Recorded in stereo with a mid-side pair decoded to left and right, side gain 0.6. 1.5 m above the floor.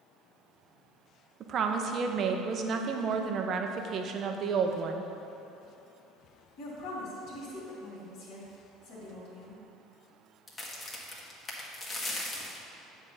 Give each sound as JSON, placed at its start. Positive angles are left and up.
{"t": 1.4, "sound": "a woman speaking", "azimuth_deg": -45, "distance_m": 0.9}
{"t": 6.6, "sound": "a woman speaking", "azimuth_deg": 65, "distance_m": 2.5}
{"t": 10.5, "sound": "a crack", "azimuth_deg": 25, "distance_m": 1.6}